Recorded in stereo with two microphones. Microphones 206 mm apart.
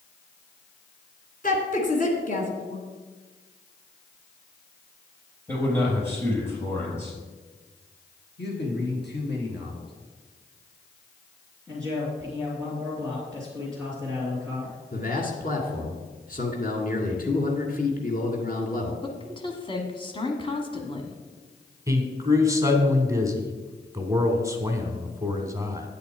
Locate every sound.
1.4 s a woman speaking: 45° left (ahead or behind), 2 m
5.5 s a man speaking: 15° left (ahead or behind), 4 m
8.4 s a man speaking: 65° left (ahead or behind), 3 m
11.7 s a man speaking: 5° left (ahead or behind), 2.5 m
14.9 s a man speaking: 50° left (ahead or behind), 2.0 m
19.0 s a woman speaking: 25° left (ahead or behind), 1.3 m
21.9 s a man speaking: 15° right (ahead or behind), 1.3 m